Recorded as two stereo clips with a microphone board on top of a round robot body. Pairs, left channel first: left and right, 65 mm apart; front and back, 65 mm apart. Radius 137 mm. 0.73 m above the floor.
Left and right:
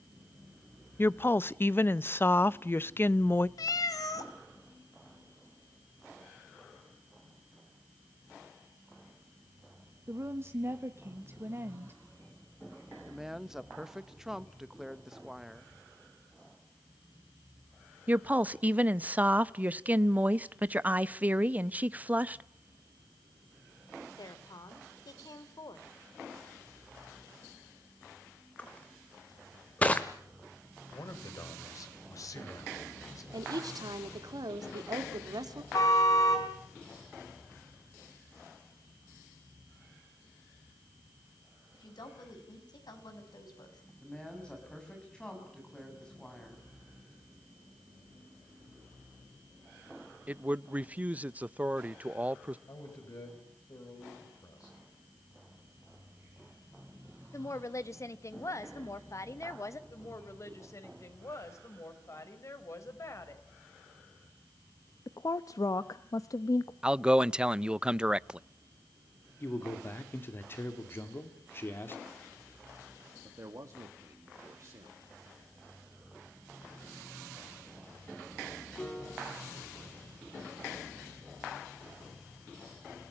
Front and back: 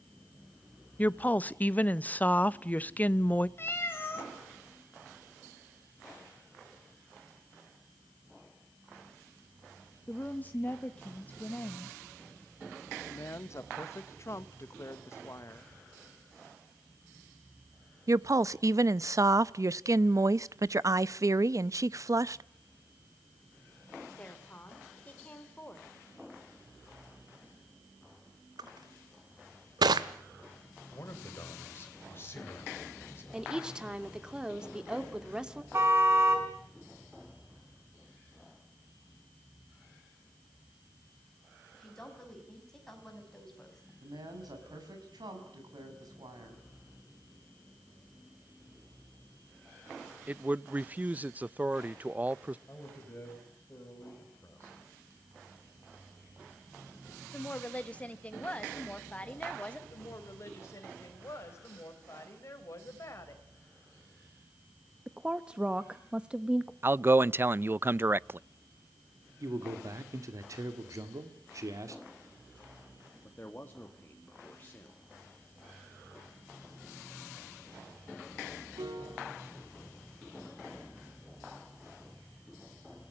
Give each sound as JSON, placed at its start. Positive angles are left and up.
{"t": 1.0, "sound": "a woman speaking", "azimuth_deg": 50, "distance_m": 0.8}
{"t": 3.6, "sound": "a cat meowing", "azimuth_deg": 60, "distance_m": 1.2}
{"t": 10.1, "sound": "a woman speaking", "azimuth_deg": -55, "distance_m": 1.4}
{"t": 13.1, "sound": "a man speaking", "azimuth_deg": -10, "distance_m": 1.3}
{"t": 18.1, "sound": "a woman speaking", "azimuth_deg": -155, "distance_m": 0.7}
{"t": 24.2, "sound": "a woman speaking", "azimuth_deg": 65, "distance_m": 3.0}
{"t": 28.6, "sound": "crushing", "azimuth_deg": 160, "distance_m": 1.0}
{"t": 30.9, "sound": "a man speaking", "azimuth_deg": 55, "distance_m": 3.0}
{"t": 33.3, "sound": "a woman speaking", "azimuth_deg": -105, "distance_m": 2.5}
{"t": 35.7, "sound": "a car horn", "azimuth_deg": 125, "distance_m": 4.0}
{"t": 41.7, "sound": "a woman speaking", "azimuth_deg": 80, "distance_m": 6.0}
{"t": 44.0, "sound": "a man speaking", "azimuth_deg": 165, "distance_m": 7.5}
{"t": 50.3, "sound": "a man speaking", "azimuth_deg": -135, "distance_m": 0.6}
{"t": 52.7, "sound": "a man speaking", "azimuth_deg": 65, "distance_m": 5.5}
{"t": 57.3, "sound": "a woman speaking", "azimuth_deg": 65, "distance_m": 1.6}
{"t": 59.9, "sound": "a woman speaking", "azimuth_deg": 45, "distance_m": 4.0}
{"t": 65.1, "sound": "a woman speaking", "azimuth_deg": 105, "distance_m": 0.9}
{"t": 66.8, "sound": "a man speaking", "azimuth_deg": -160, "distance_m": 0.5}
{"t": 69.4, "sound": "a man speaking", "azimuth_deg": 145, "distance_m": 2.0}
{"t": 73.2, "sound": "a man speaking", "azimuth_deg": -60, "distance_m": 2.0}
{"t": 78.8, "sound": "a piano", "azimuth_deg": 160, "distance_m": 2.5}